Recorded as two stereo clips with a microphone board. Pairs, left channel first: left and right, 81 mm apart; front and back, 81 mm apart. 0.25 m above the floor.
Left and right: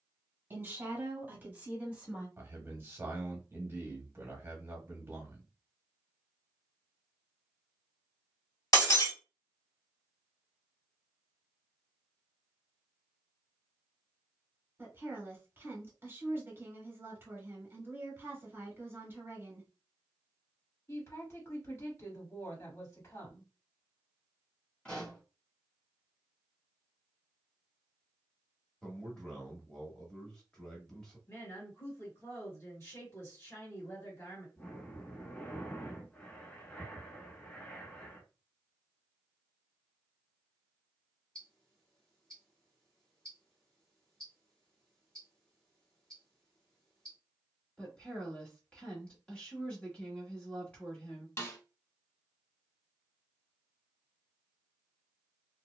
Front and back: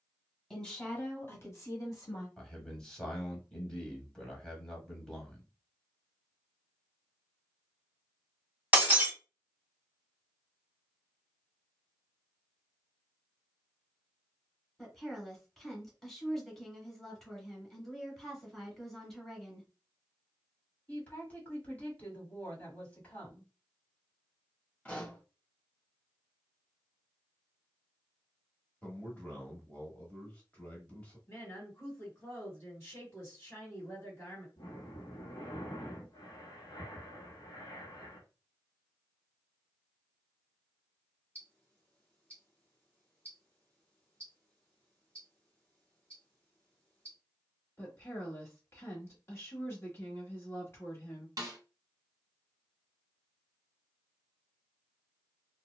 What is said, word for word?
In shadow I could see them smile. I have been silent indeed, but I have not been blind. But Perillus, Kent, assures the king of his love toward him, and Lear, pacified, goes on to Regan. He practically predicted the war that was to come. Some were drowned, while others dragged themselves. Men uncouthly clothed in shapeless, shiny leather garments. But Perillus, Kent, assures the king of his love toward him.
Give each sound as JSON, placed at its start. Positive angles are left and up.
{"t": 0.5, "sound": "a woman speaking", "azimuth_deg": -75, "distance_m": 1.1}
{"t": 2.4, "sound": "a man speaking", "azimuth_deg": -75, "distance_m": 1.0}
{"t": 8.7, "sound": "breaking glass", "azimuth_deg": 120, "distance_m": 1.0}
{"t": 14.8, "sound": "a woman speaking", "azimuth_deg": -85, "distance_m": 1.2}
{"t": 20.9, "sound": "a woman speaking", "azimuth_deg": 55, "distance_m": 1.7}
{"t": 24.9, "sound": "a pop", "azimuth_deg": 35, "distance_m": 1.6}
{"t": 28.8, "sound": "a man speaking", "azimuth_deg": 25, "distance_m": 1.1}
{"t": 31.3, "sound": "a woman speaking", "azimuth_deg": 55, "distance_m": 2.0}
{"t": 34.6, "sound": "breathing", "azimuth_deg": 20, "distance_m": 0.8}
{"t": 41.4, "sound": "ticking", "azimuth_deg": 30, "distance_m": 1.5}
{"t": 47.8, "sound": "a woman speaking", "azimuth_deg": 25, "distance_m": 1.3}
{"t": 51.4, "sound": "a snare drum", "azimuth_deg": 145, "distance_m": 0.8}